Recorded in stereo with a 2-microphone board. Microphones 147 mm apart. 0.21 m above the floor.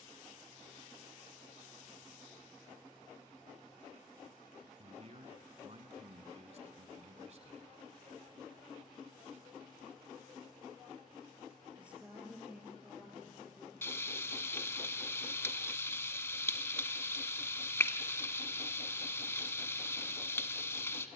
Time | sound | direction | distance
4.8 | a man speaking | 50° right (ahead or behind) | 1.7 m
11.8 | a woman speaking | 10° right (ahead or behind) | 5 m
13.8 | frying | 15° left (ahead or behind) | 0.7 m